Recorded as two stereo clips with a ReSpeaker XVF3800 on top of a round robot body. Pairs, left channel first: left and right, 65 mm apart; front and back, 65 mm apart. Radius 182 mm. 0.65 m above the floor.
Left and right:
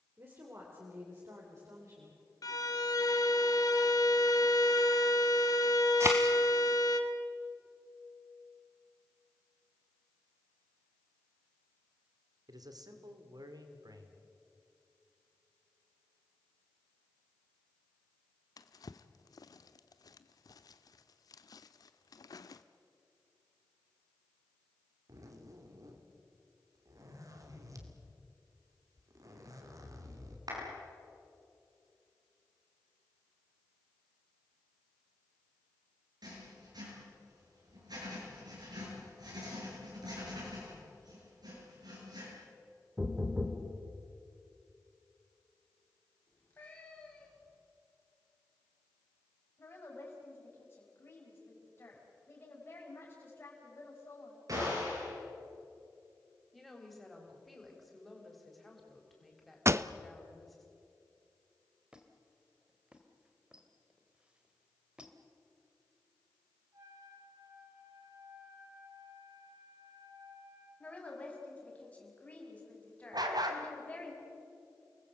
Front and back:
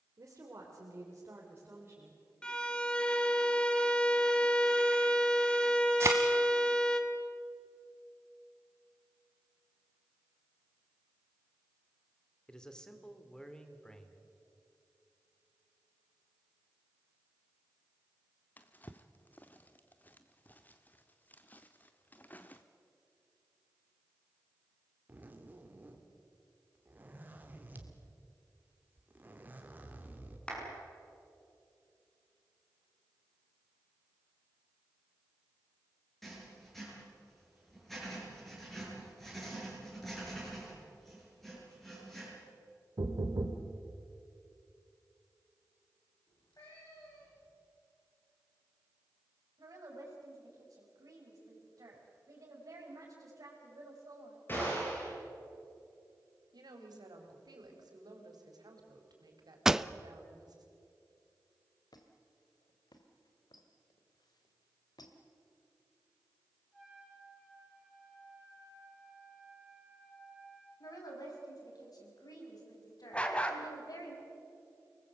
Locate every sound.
0.2 s a woman speaking: 140° right, 3.5 m; by 2.2 s 125° right, 3.5 m
2.4 s a violin: 75° left, 2 m
6.0 s a thud: 150° right, 0.5 m
12.5 s a man speaking: 80° right, 2.5 m
18.6 s a drawer: 65° left, 0.7 m
25.1 s a zipper: 120° right, 2.5 m
30.5 s a clap: 75° right, 7 m
36.2 s writing: 90° right, 8.5 m
43.0 s knocking: 160° right, 2.5 m
46.3 s a cat meowing: 30° left, 8 m
49.6 s a woman speaking: 150° left, 5.5 m
54.5 s a gunshot: 60° right, 8 m
56.5 s a woman speaking: straight behind, 4.5 m
59.6 s a pop: 100° right, 0.9 m
61.9 s a squeak: 15° right, 2 m
66.7 s a trumpet: 80° right, 10 m
70.8 s a woman speaking: 20° left, 6 m
73.1 s a dog barking: 75° right, 2 m